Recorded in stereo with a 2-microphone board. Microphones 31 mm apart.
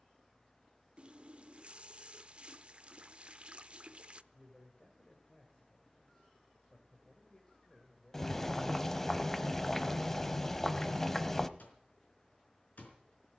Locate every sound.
1.0 s a running tap: 35° right (ahead or behind), 0.6 m
4.3 s a man speaking: 20° left (ahead or behind), 2.5 m
8.1 s boiling: 15° left (ahead or behind), 0.6 m
11.6 s an alarm clock: 55° left (ahead or behind), 4 m